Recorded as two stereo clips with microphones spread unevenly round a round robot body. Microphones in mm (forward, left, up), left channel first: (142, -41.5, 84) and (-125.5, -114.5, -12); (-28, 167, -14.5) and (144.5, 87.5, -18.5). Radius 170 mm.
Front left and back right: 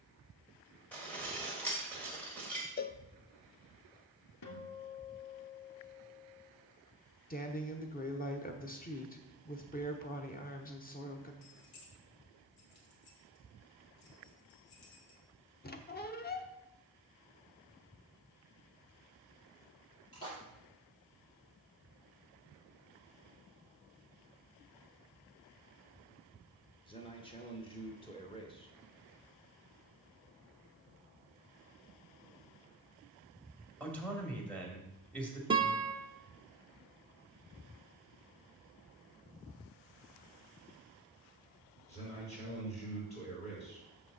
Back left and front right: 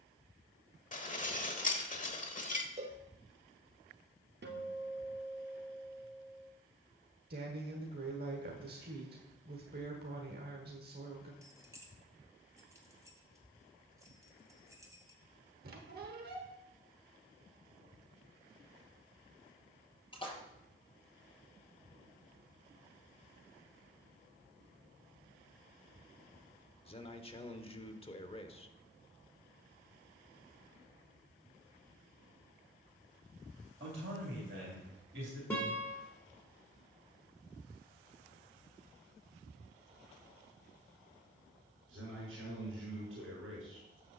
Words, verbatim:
Standing in the gray light of the street with bare brawny arms and soiled Then I challenge you to a race. Autonomy, then, is the Then I challenge you to a race.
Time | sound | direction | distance
0.9 | dishes clattering | 110° left | 1.5 m
2.8 | a cowbell | 55° right | 0.5 m
4.4 | a guitar | straight ahead | 2.5 m
7.3 | a woman speaking | 55° right | 1.2 m
11.4 | keys jangling | 50° left | 2.5 m
15.6 | a squeak | 50° right | 1.0 m
20.1 | a splash | 90° left | 5 m
26.9 | a man speaking | 100° left | 1.2 m
33.8 | a man speaking | 80° right | 3 m
35.5 | a guitar | 125° right | 1.3 m
41.9 | a man speaking | 55° right | 6 m